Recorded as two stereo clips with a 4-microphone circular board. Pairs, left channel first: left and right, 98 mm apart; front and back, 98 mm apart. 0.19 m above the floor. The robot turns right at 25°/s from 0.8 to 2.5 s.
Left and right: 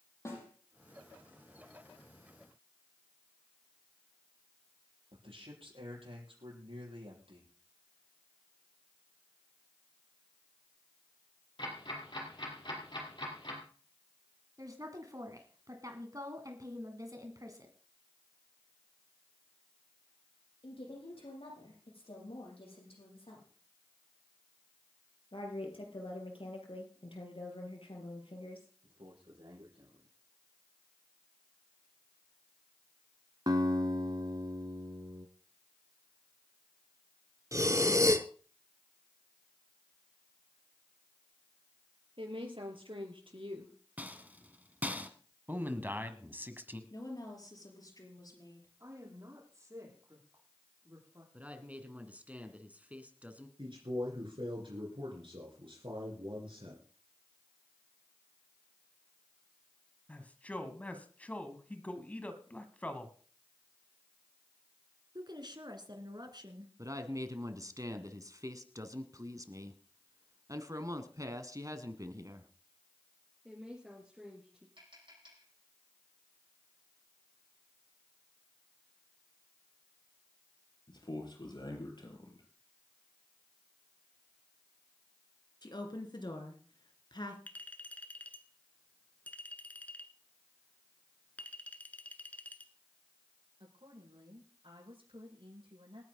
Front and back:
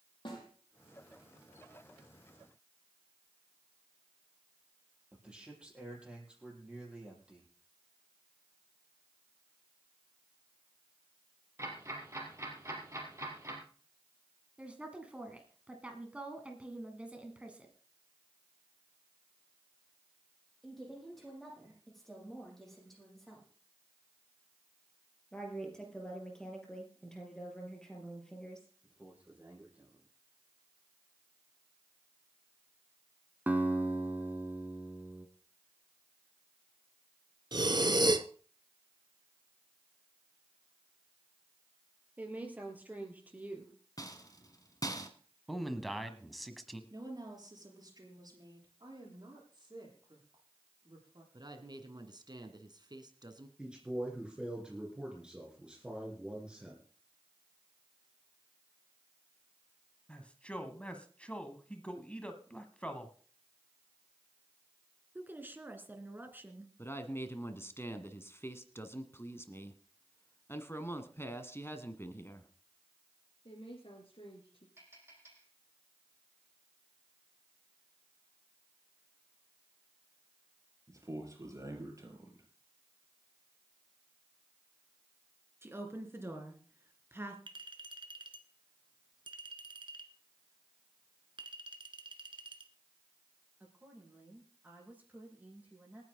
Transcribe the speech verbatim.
But the ship's air tanks were nearly empty. There's nothing for it, but that we go and pay him a visit in person. In giving him to another, but still more gives him to himself. Marguerite took the letter mechanically and turned it over in her trembling fingers. His voice was anger-toned. It may sound strange to you. Bowman died in sixteen... No analysis of the stream was made. I am not sick, reflect. But I've made him understand that his face doesn't... Each boy who failed to report himself was fined one cent. Mass Joe, Mass Joe, he go eat a blackfellow. Who can assure us that an eruption... But I've made him understand that his face doesn't please me. And for a month past, he hasn't been here. It may sound strange to you. His voice was anger-toned. She opened the door. Path. Accordingly, I was put into another.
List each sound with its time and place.
0.2 s a snare drum: 30° left, 7 m
5.1 s a man speaking: 100° right, 7.5 m
11.6 s ticking: 120° left, 4 m
14.6 s a woman speaking: 110° right, 1.8 m
20.6 s a woman speaking: 85° left, 8 m
25.3 s a woman speaking: 85° left, 4.5 m
28.8 s a man speaking: 110° right, 5.5 m
33.5 s a guitar: 115° right, 1.3 m
37.5 s breathing: 145° right, 0.8 m
42.2 s a woman speaking: 110° right, 4 m
44.0 s a rattle: 25° right, 1.5 m
45.5 s a man speaking: 90° right, 1.4 m
46.9 s a woman speaking: 135° left, 5 m
48.8 s a woman speaking: 145° right, 6.5 m
51.3 s a woman speaking: 160° right, 1.9 m
53.6 s a man speaking: 100° right, 3 m
60.1 s a man speaking: 50° left, 1.4 m
65.2 s a woman speaking: 115° right, 2 m
66.8 s a woman speaking: 55° right, 1.4 m
73.5 s a woman speaking: 5° right, 3 m
74.8 s tapping: 120° right, 7.5 m
80.9 s a man speaking: 125° left, 4.5 m
85.6 s a woman speaking: 120° left, 3 m
87.5 s a clink: 165° left, 1.4 m
93.6 s a woman speaking: 105° right, 7 m